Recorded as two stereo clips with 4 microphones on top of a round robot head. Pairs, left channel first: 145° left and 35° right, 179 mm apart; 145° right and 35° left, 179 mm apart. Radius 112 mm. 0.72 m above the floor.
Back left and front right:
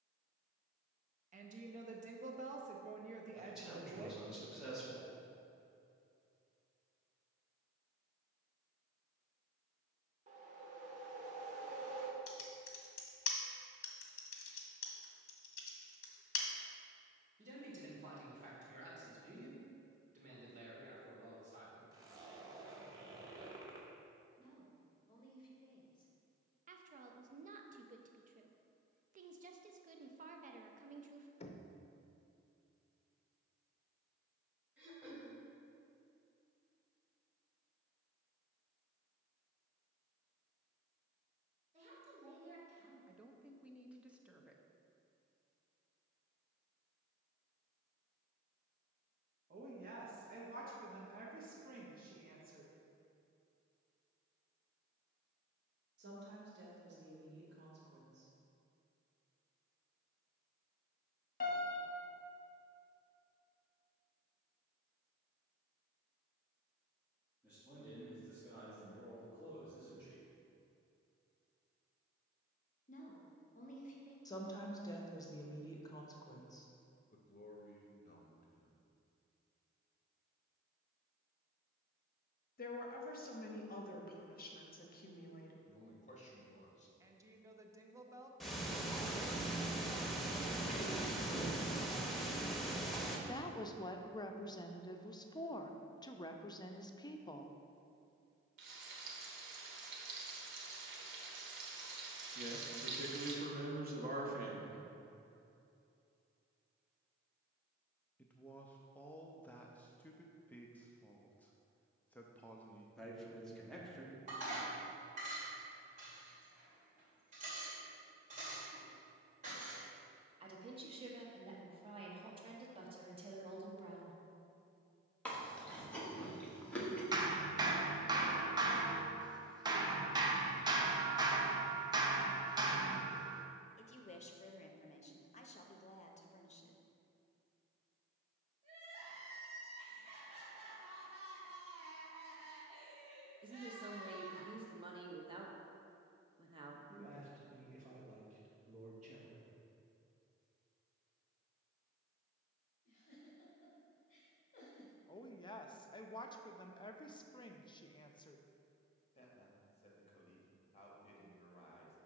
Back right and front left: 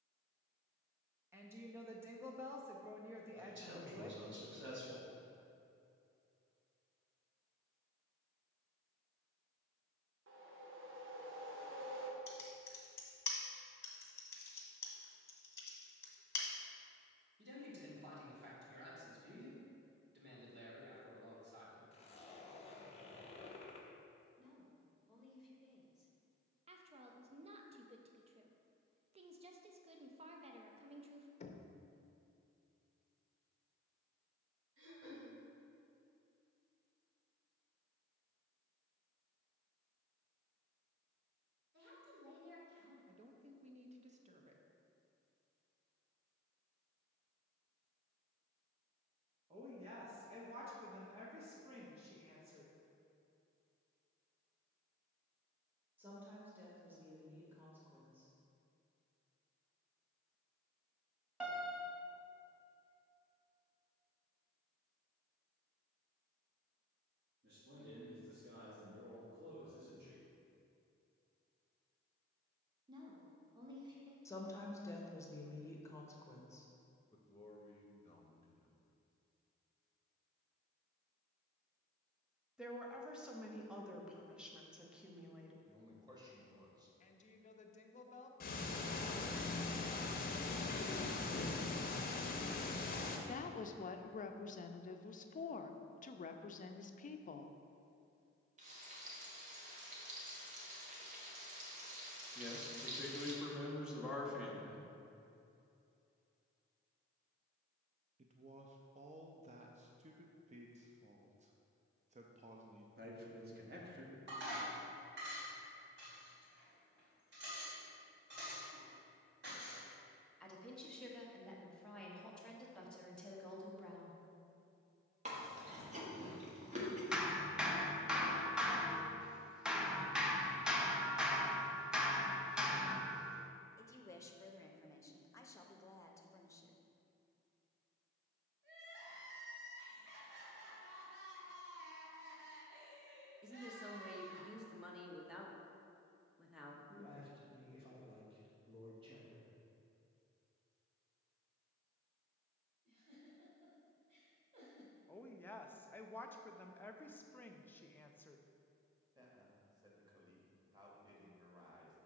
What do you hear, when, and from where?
1.3 s a woman speaking: 35° right, 0.7 m
3.4 s a man speaking: 50° left, 2.5 m
10.3 s a whoosh: 15° left, 0.8 m
12.3 s typing on a keyboard: 140° left, 0.8 m
17.4 s a man speaking: 10° left, 2 m
21.9 s a zipper: 100° right, 1.1 m
24.4 s a woman speaking: 125° left, 1.1 m
26.7 s a woman speaking: 10° right, 0.6 m
31.4 s knocking: straight behind, 0.6 m
34.8 s throat clearing: 45° left, 2 m
41.7 s a woman speaking: 15° left, 2 m
43.1 s a woman speaking: 45° left, 0.8 m
49.5 s a woman speaking: 15° right, 1.2 m
56.0 s a woman speaking: 45° right, 1.5 m
61.4 s a piano: 120° left, 1.3 m
67.4 s a man speaking: 40° left, 2 m
72.9 s a woman speaking: 100° left, 0.9 m
74.2 s a woman speaking: 170° left, 0.9 m
77.1 s a man speaking: 150° left, 0.8 m
82.6 s a woman speaking: 120° left, 1.0 m
85.7 s a man speaking: 100° left, 1.4 m
87.0 s a woman speaking: 105° right, 0.7 m
88.4 s ticking: 130° right, 0.9 m
93.3 s a woman speaking: 160° right, 0.5 m
98.6 s frying: 15° right, 1.1 m
102.3 s a man speaking: 50° right, 1.3 m
108.2 s a man speaking: 65° left, 0.6 m
113.0 s a man speaking: 55° left, 1.3 m
114.3 s dishes clattering: 10° left, 2.5 m
120.4 s a woman speaking: 60° right, 1.2 m
125.2 s chewing: 65° left, 1.3 m
127.1 s hammering: 40° right, 0.7 m
133.8 s a woman speaking: 150° left, 0.7 m
138.6 s crying: 20° left, 1.6 m
143.4 s a woman speaking: 45° right, 1.1 m
146.9 s a man speaking: 15° right, 1.5 m
152.8 s a giggle: 95° left, 1.3 m
155.1 s a woman speaking: 150° left, 0.6 m
159.2 s a man speaking: 100° left, 1.6 m